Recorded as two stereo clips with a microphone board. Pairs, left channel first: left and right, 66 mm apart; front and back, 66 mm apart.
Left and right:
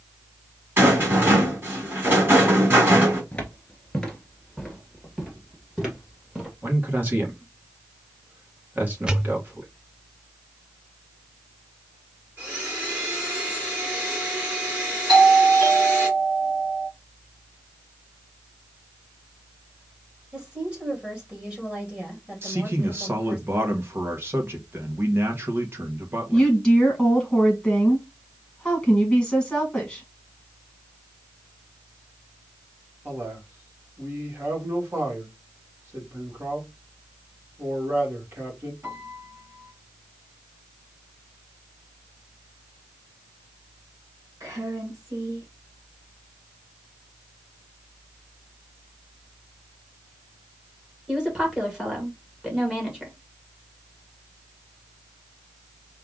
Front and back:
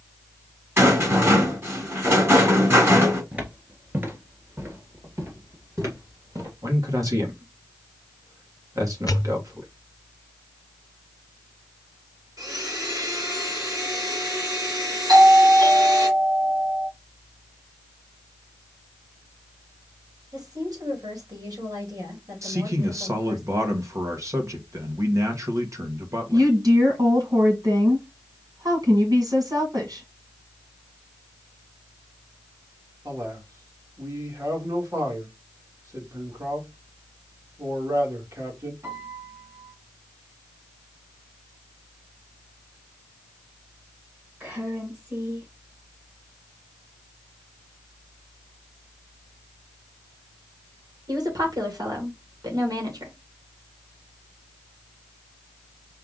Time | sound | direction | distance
0.8 | a rattle | 140° right | 2.5 m
3.3 | footsteps | 135° left | 1.5 m
6.6 | a man speaking | 150° right | 1.7 m
9.1 | a pop | 15° right | 0.6 m
12.4 | a blender | 155° right | 3 m
15.1 | a doorbell | 175° right | 1.8 m
20.3 | a woman speaking | 160° right | 2.5 m
22.4 | a man speaking | 140° right | 1.1 m
26.3 | a woman speaking | 175° left | 1.6 m
33.0 | a man speaking | 140° right | 2 m
38.8 | a piano | 135° right | 3.5 m
44.4 | a woman speaking | 130° right | 1.9 m
51.1 | a woman speaking | 170° right | 1.9 m